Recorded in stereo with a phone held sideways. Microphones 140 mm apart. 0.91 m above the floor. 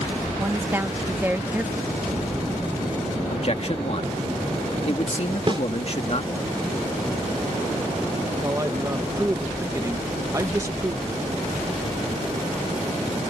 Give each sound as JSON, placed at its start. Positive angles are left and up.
{"t": 0.4, "sound": "a woman speaking", "side_deg": -15}
{"t": 3.3, "sound": "a man speaking", "side_deg": 50}
{"t": 5.5, "sound": "a snare drum", "side_deg": -35}
{"t": 8.4, "sound": "a man speaking", "side_deg": -20}